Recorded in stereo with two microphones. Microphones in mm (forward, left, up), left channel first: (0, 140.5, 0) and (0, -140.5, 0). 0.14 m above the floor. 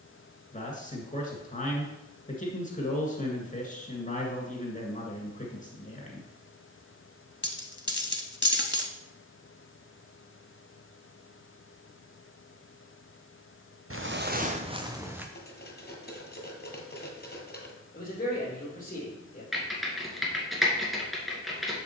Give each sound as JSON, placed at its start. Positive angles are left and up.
{"t": 0.5, "sound": "a man speaking", "side_deg": 30, "distance_m": 2.0}
{"t": 7.4, "sound": "a dropped coin", "side_deg": 40, "distance_m": 0.8}
{"t": 13.9, "sound": "footsteps", "side_deg": -50, "distance_m": 1.1}
{"t": 15.3, "sound": "cutlery clinking", "side_deg": 35, "distance_m": 1.7}
{"t": 17.9, "sound": "a man speaking", "side_deg": 30, "distance_m": 4.0}
{"t": 19.5, "sound": "typing on a keyboard", "side_deg": 0, "distance_m": 2.0}